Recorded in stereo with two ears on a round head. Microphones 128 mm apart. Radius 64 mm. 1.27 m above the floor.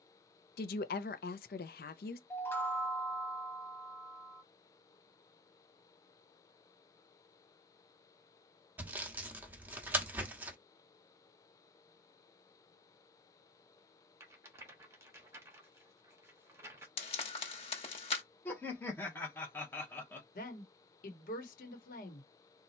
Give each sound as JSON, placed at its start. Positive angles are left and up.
{"t": 0.6, "sound": "a woman speaking", "side_deg": 80, "distance_m": 0.5}
{"t": 2.3, "sound": "a chime", "side_deg": 15, "distance_m": 0.7}
{"t": 8.8, "sound": "sawing", "side_deg": -15, "distance_m": 0.8}
{"t": 14.2, "sound": "a rattle", "side_deg": -20, "distance_m": 0.9}
{"t": 17.0, "sound": "frying", "side_deg": 45, "distance_m": 1.2}
{"t": 18.4, "sound": "laughter", "side_deg": 15, "distance_m": 1.1}
{"t": 20.4, "sound": "a woman speaking", "side_deg": 70, "distance_m": 1.2}